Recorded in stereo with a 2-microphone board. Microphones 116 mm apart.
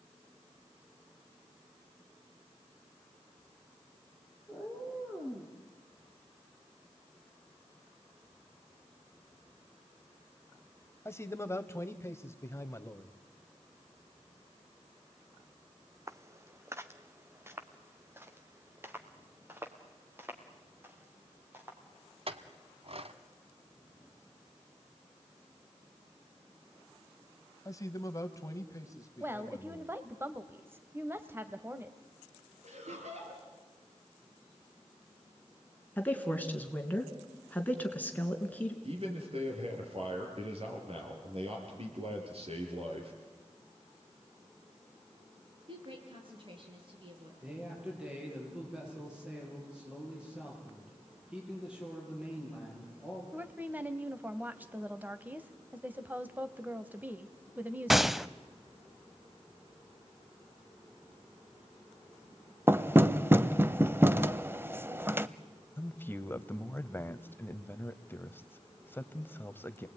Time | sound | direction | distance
4.5 | a cat meowing | 5° right (ahead or behind) | 4 m
11.1 | a man speaking | 20° left (ahead or behind) | 1.1 m
16.1 | footsteps | 25° right (ahead or behind) | 0.6 m
22.3 | a clink | 55° right (ahead or behind) | 1.2 m
27.6 | a man speaking | 30° left (ahead or behind) | 1.5 m
29.2 | a woman speaking | 20° right (ahead or behind) | 1.0 m
32.6 | laughter | 75° right (ahead or behind) | 5.5 m
36.0 | a woman speaking | 15° left (ahead or behind) | 2.5 m
38.8 | a man speaking | 55° right (ahead or behind) | 5 m
45.7 | a woman speaking | 50° right (ahead or behind) | 6.5 m
47.4 | a man speaking | 10° right (ahead or behind) | 8 m
53.3 | a woman speaking | 15° right (ahead or behind) | 1.0 m
57.9 | a gunshot | 5° right (ahead or behind) | 0.6 m
62.7 | knocking | 20° right (ahead or behind) | 0.6 m
65.8 | a man speaking | 15° left (ahead or behind) | 0.9 m